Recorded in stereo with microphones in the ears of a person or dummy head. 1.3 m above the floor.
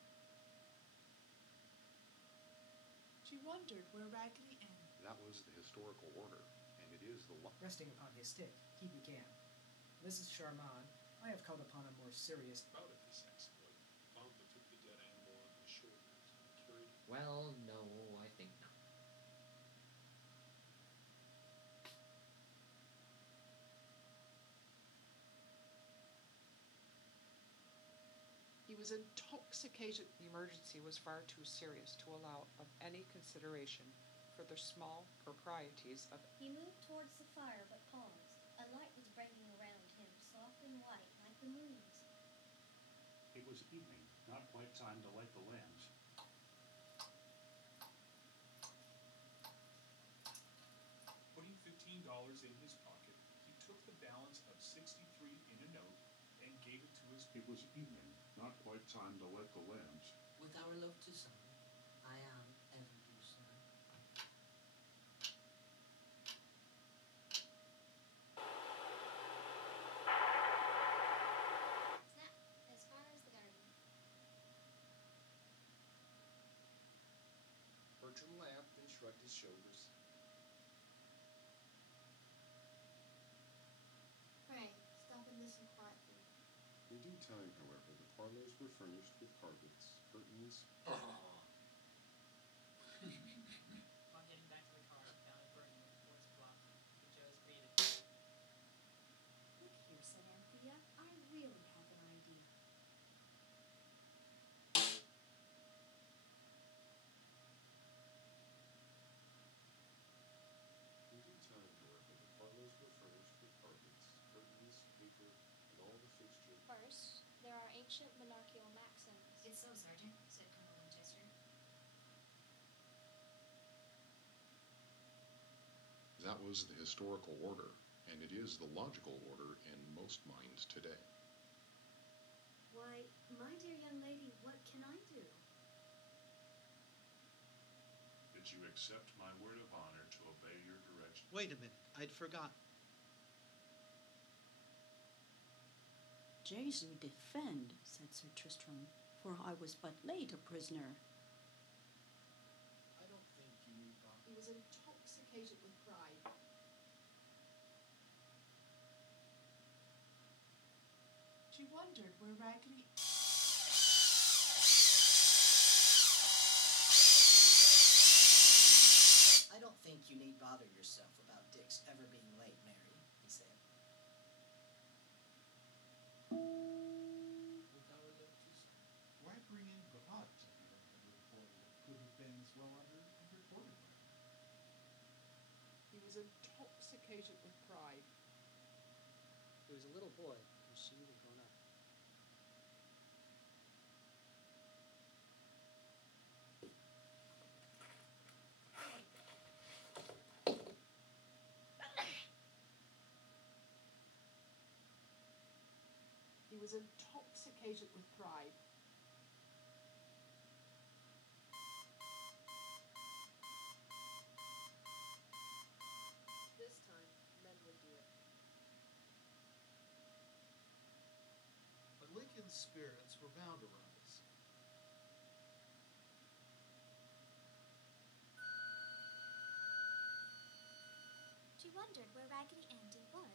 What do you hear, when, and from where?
3.2 s a woman speaking: 20° right (ahead or behind), 0.8 m; by 4.9 s 85° right, 1.0 m
5.0 s a man speaking: 5° right (ahead or behind), 0.6 m
7.6 s a man speaking: 20° right (ahead or behind), 1.4 m
12.7 s a man speaking: 45° right (ahead or behind), 1.6 m
17.1 s a man speaking: 40° right (ahead or behind), 0.7 m
21.9 s a snare drum: centre (ahead or behind), 0.7 m
28.7 s a woman speaking: 5° left (ahead or behind), 0.6 m
30.2 s a woman speaking: centre (ahead or behind), 0.6 m
36.4 s a woman speaking: 35° right (ahead or behind), 1.1 m
43.3 s a man speaking: 40° right (ahead or behind), 1.3 m
46.2 s a running tap: 80° right, 3.5 m
51.3 s a man speaking: 55° right (ahead or behind), 2.0 m
57.3 s a man speaking: 70° right (ahead or behind), 1.3 m
60.4 s a man speaking: 65° right (ahead or behind), 3.5 m
63.9 s ticking: 80° right, 1.1 m
68.4 s an explosion: 30° left (ahead or behind), 0.9 m
72.1 s a woman speaking: 50° right (ahead or behind), 2.5 m
78.0 s a man speaking: 75° right (ahead or behind), 1.3 m
84.5 s a woman speaking: 60° right (ahead or behind), 2.5 m
86.9 s a man speaking: 15° left (ahead or behind), 0.6 m
90.8 s laughter: 50° right (ahead or behind), 2 m
94.1 s a man speaking: 80° right, 1.6 m
97.8 s a snare drum: 60° right (ahead or behind), 0.5 m
99.6 s a woman speaking: 55° right (ahead or behind), 1.7 m
104.8 s a snare drum: 30° left (ahead or behind), 0.7 m
111.1 s a man speaking: 75° right (ahead or behind), 3 m
116.7 s a woman speaking: 25° right (ahead or behind), 1.0 m
119.4 s a woman speaking: 55° right (ahead or behind), 4 m
126.2 s a man speaking: 30° right (ahead or behind), 0.7 m
132.7 s a woman speaking: 80° right, 1.5 m
138.3 s a man speaking: 50° right (ahead or behind), 3 m
141.3 s a man speaking: 5° left (ahead or behind), 0.6 m
146.4 s a woman speaking: centre (ahead or behind), 0.6 m
152.9 s a man speaking: 70° right (ahead or behind), 3 m
154.2 s a woman speaking: 70° right (ahead or behind), 3 m
156.2 s a thud: 35° right (ahead or behind), 1.1 m
161.5 s a woman speaking: 20° right (ahead or behind), 1.4 m
163.0 s a drill: 15° left (ahead or behind), 0.9 m
169.5 s a man speaking: 75° right (ahead or behind), 1.8 m
176.3 s a guitar: 75° right (ahead or behind), 1.4 m
177.7 s a man speaking: 60° right (ahead or behind), 2.5 m
179.2 s a man speaking: 55° right (ahead or behind), 1.2 m
185.9 s a woman speaking: 10° right (ahead or behind), 0.6 m
189.7 s a man speaking: 25° left (ahead or behind), 0.6 m
196.6 s a zipper: 5° right (ahead or behind), 1.3 m
201.8 s a sneeze: 5° right (ahead or behind), 0.8 m
206.5 s a woman speaking: 10° left (ahead or behind), 0.9 m
211.5 s an alarm clock: 5° left (ahead or behind), 1.1 m
216.6 s a woman speaking: 20° left (ahead or behind), 0.9 m
222.0 s a man speaking: 50° left (ahead or behind), 1.1 m
228.4 s a flute: 65° right (ahead or behind), 3.5 m
231.6 s a woman speaking: 65° right (ahead or behind), 0.6 m